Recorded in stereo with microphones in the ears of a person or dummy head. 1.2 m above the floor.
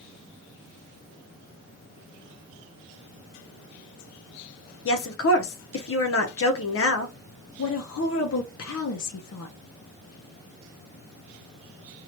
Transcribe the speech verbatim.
Yes, of course, if you are not joking now. What a horrible palace, he thought.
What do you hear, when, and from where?
4.8 s a woman speaking: 65° left (ahead or behind), 0.8 m
7.6 s a woman speaking: 70° left (ahead or behind), 0.7 m